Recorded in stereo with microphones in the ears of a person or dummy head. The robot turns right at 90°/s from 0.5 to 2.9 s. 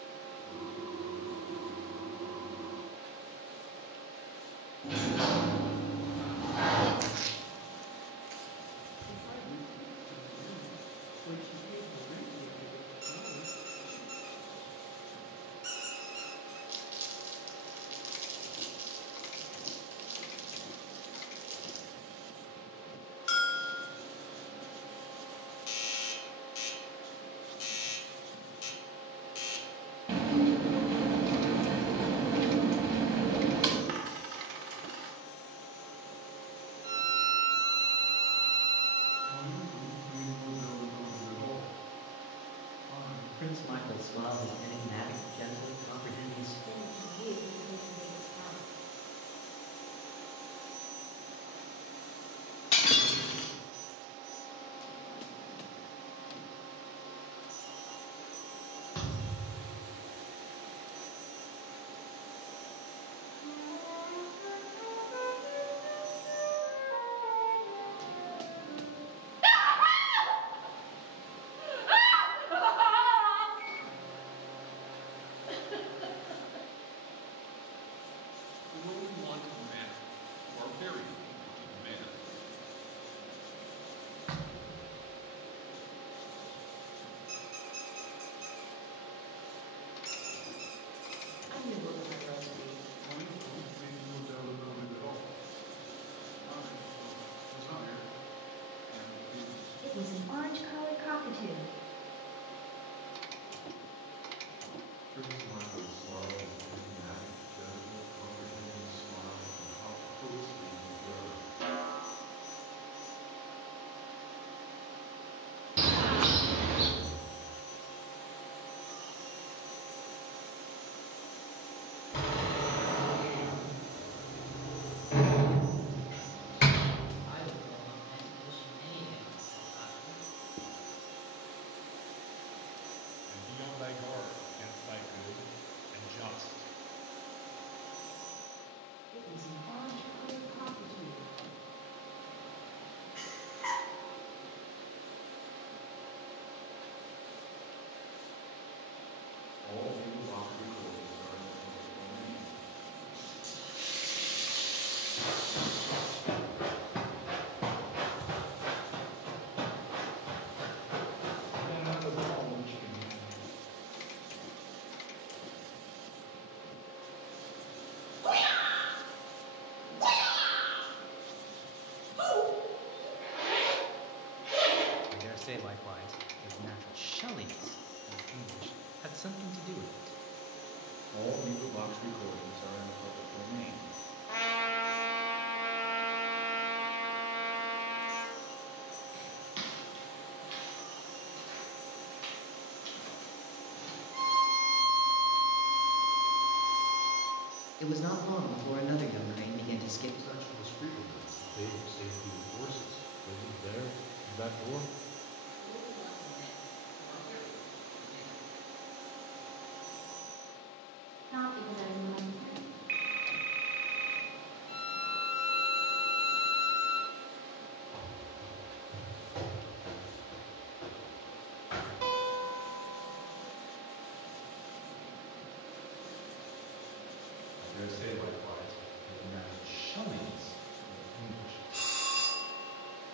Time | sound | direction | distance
4.8 | a sliding door | centre (ahead or behind) | 1.5 m
7.0 | a splash | 65° right (ahead or behind) | 0.8 m
9.1 | a woman speaking | 60° left (ahead or behind) | 0.6 m
13.0 | a squeak | 20° right (ahead or behind) | 1.5 m
16.7 | crumpling | 15° right (ahead or behind) | 1.0 m
23.3 | a bell | 70° left (ahead or behind) | 1.4 m
25.7 | a doorbell | 65° left (ahead or behind) | 1.0 m
30.1 | dishes clattering | 25° right (ahead or behind) | 1.2 m
33.9 | a dropped coin | 40° right (ahead or behind) | 1.0 m
36.8 | a violin | 20° right (ahead or behind) | 0.7 m
39.3 | a man speaking | 25° right (ahead or behind) | 2.5 m
43.4 | a man speaking | 40° left (ahead or behind) | 1.0 m
46.6 | a woman speaking | 15° left (ahead or behind) | 2.5 m
52.7 | breaking glass | 30° left (ahead or behind) | 0.8 m
59.0 | a thud | 15° left (ahead or behind) | 2 m
63.4 | a flute | 40° left (ahead or behind) | 1.6 m
69.4 | a scream | 20° right (ahead or behind) | 0.7 m
73.6 | a microwave | 10° right (ahead or behind) | 0.7 m
75.5 | a giggle | 5° left (ahead or behind) | 0.9 m
78.7 | a man speaking | 80° right | 1.2 m
84.3 | knocking | 40° right (ahead or behind) | 0.7 m
87.3 | a squeak | 65° right (ahead or behind) | 2.5 m
91.5 | a woman speaking | 65° right (ahead or behind) | 1.4 m
93.0 | a man speaking | 60° right (ahead or behind) | 1.4 m
99.8 | a woman speaking | 15° right (ahead or behind) | 1.1 m
105.2 | a man speaking | 20° right (ahead or behind) | 2.5 m
111.6 | a snare drum | 80° right | 1.6 m
115.8 | a bird | 40° right (ahead or behind) | 0.9 m
122.1 | a door slam | 45° left (ahead or behind) | 2 m
127.2 | a man speaking | 45° left (ahead or behind) | 2.0 m
130.6 | a zipper | 65° right (ahead or behind) | 0.6 m
133.3 | a man speaking | 20° right (ahead or behind) | 1.1 m
139.1 | a woman speaking | 30° left (ahead or behind) | 1.1 m
143.2 | breathing | 5° left (ahead or behind) | 1.8 m
149.6 | a man speaking | 15° left (ahead or behind) | 2.0 m
153.1 | a running tap | 20° right (ahead or behind) | 1.3 m
155.2 | running footsteps | 40° left (ahead or behind) | 1.7 m
161.5 | a man speaking | 30° left (ahead or behind) | 1.5 m
168.2 | a shout | 55° right (ahead or behind) | 3 m
173.2 | a zipper | centre (ahead or behind) | 3 m
175.1 | a man speaking | 10° right (ahead or behind) | 0.5 m
181.1 | a man speaking | 55° right (ahead or behind) | 1.3 m
184.3 | a trumpet | 15° left (ahead or behind) | 0.6 m
189.1 | footsteps | 15° right (ahead or behind) | 1.8 m
194.1 | a violin | 15° right (ahead or behind) | 2.5 m
197.8 | a man speaking | 55° left (ahead or behind) | 0.9 m
200.2 | a man speaking | 25° left (ahead or behind) | 1.0 m
203.3 | a man speaking | 15° left (ahead or behind) | 0.6 m
205.6 | a man speaking | 85° right | 3 m
211.3 | a woman speaking | 85° right | 2.5 m
212.9 | a phone ringing | 10° right (ahead or behind) | 0.7 m
214.7 | a violin | 30° left (ahead or behind) | 0.5 m
217.9 | running footsteps | 35° right (ahead or behind) | 3.5 m
222.0 | a guitar | 80° right | 3 m
227.6 | a man speaking | 70° right (ahead or behind) | 3.5 m
231.7 | a bell | 5° left (ahead or behind) | 2.5 m